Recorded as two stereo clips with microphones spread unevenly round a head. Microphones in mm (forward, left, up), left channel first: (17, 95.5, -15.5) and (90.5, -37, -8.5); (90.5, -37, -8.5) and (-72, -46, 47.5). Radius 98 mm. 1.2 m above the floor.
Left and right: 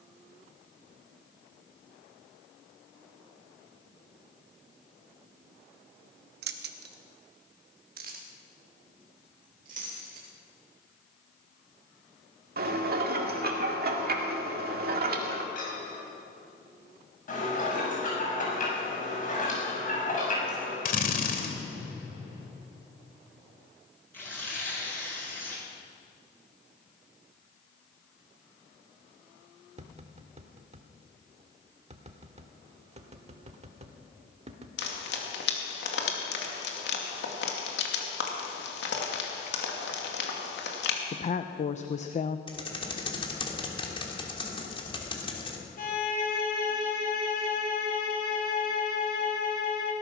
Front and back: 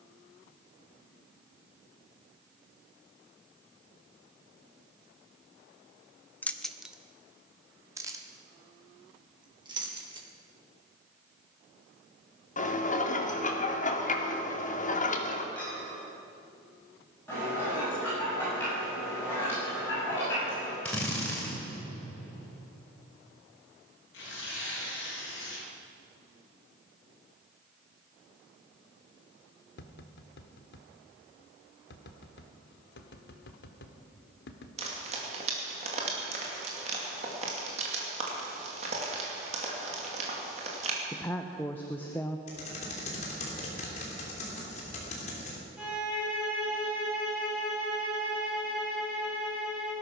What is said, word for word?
The pack horse was found.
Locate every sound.
6.4 s keys jangling: 80° right, 0.8 m; by 10.3 s 115° right, 3 m
12.6 s dishes clattering: 40° right, 2 m
15.6 s a clink: 90° left, 5 m
17.3 s dishes clattering: 85° left, 6 m
20.9 s a drill: 90° left, 2 m
24.1 s tearing paper: 40° left, 7 m
29.8 s tapping: 20° right, 1.4 m
34.8 s frying: 120° left, 2.5 m
41.1 s a woman speaking: 75° left, 0.7 m
42.5 s typing on a keyboard: 60° left, 2.5 m
45.8 s a violin: 95° left, 2.5 m